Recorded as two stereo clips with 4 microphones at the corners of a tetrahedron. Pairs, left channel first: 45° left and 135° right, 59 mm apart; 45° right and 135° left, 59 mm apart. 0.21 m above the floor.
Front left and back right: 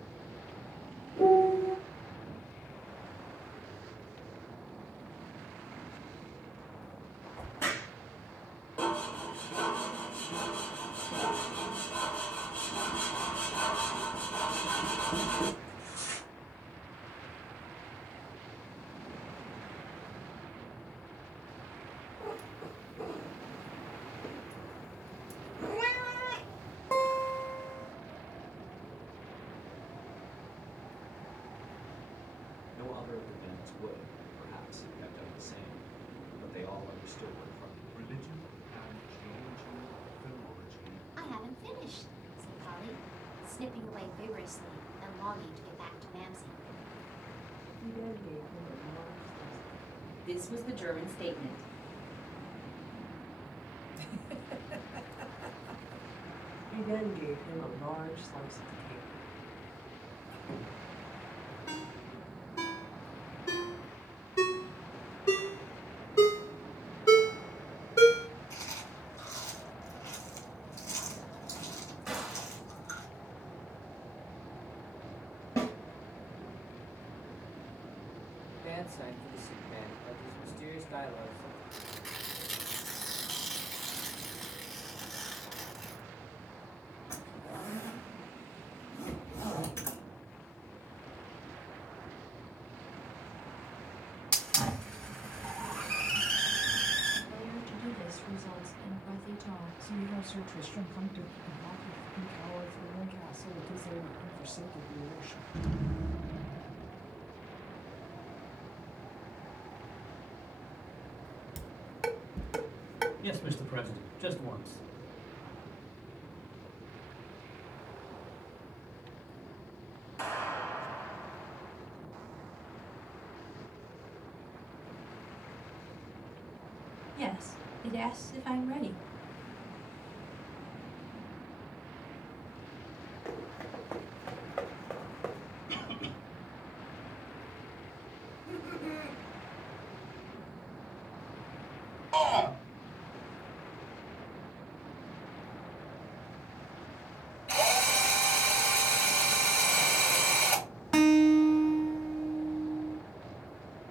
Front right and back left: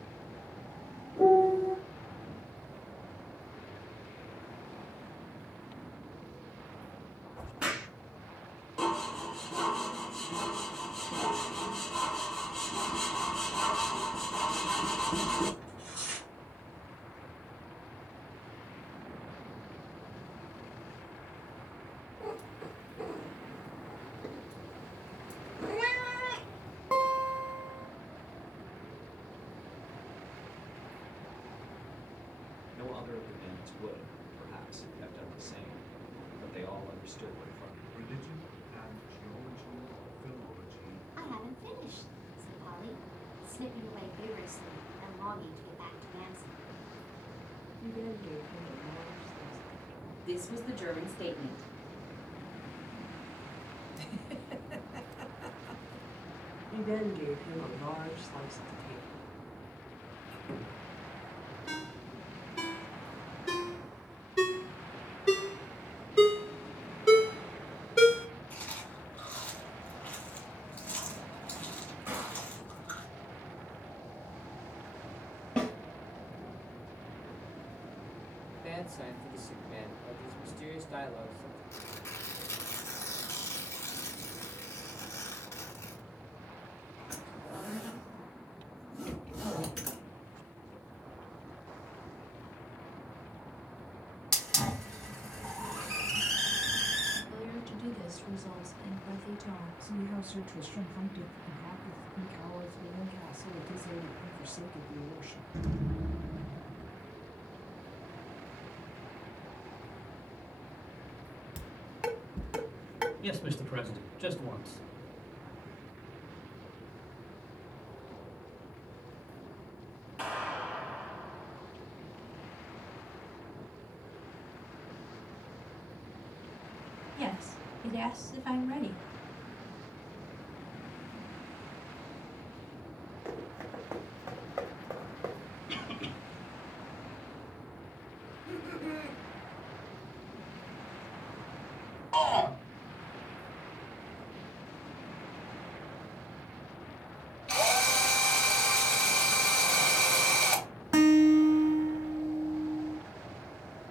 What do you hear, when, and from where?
1.2 s a piano: 55° left, 3.5 m
7.4 s a crack: 70° left, 1.2 m
8.8 s dishes clattering: 30° left, 0.7 m
15.6 s tearing paper: 55° left, 3.5 m
22.2 s a cat meowing: 65° left, 1.2 m
26.9 s a guitar: 75° left, 0.6 m
32.7 s a man speaking: 65° left, 3 m
37.9 s a man speaking: 100° left, 1.8 m
41.2 s a woman speaking: 135° left, 1.3 m
47.8 s a woman speaking: 35° left, 3 m
50.3 s a woman speaking: 25° left, 1.3 m
54.0 s a giggle: 140° right, 0.7 m
56.7 s a woman speaking: 30° left, 1.6 m
60.2 s a squeak: 55° left, 1.4 m
61.7 s a ringtone: 40° left, 1.8 m
68.5 s chewing: 20° left, 1.6 m
72.1 s a gunshot: 145° left, 1.1 m
75.6 s a snare drum: 35° left, 2 m
78.5 s a man speaking: 50° left, 3.5 m
81.7 s tearing paper: 40° right, 0.7 m
87.1 s a zipper: 50° left, 3 m
89.1 s a rattle: 35° left, 3.5 m
94.3 s a hiss: 20° left, 1.5 m
97.3 s a woman speaking: 45° left, 1.9 m
99.8 s a woman speaking: 95° left, 1.2 m
105.5 s an explosion: 125° left, 0.6 m
111.6 s dishes clattering: 150° left, 0.8 m
113.2 s a man speaking: 35° left, 1.8 m
120.2 s a clap: 65° left, 3.5 m
127.2 s a woman speaking: 110° left, 1.3 m
133.2 s running footsteps: 80° left, 2.5 m; by 135.4 s 150° left, 1.2 m
135.7 s a cough: 60° left, 2.5 m
138.3 s laughter: 50° left, 3.5 m
142.1 s a shout: 35° right, 1.1 m
147.5 s a drill: 25° left, 1.4 m
150.9 s a guitar: 125° left, 0.8 m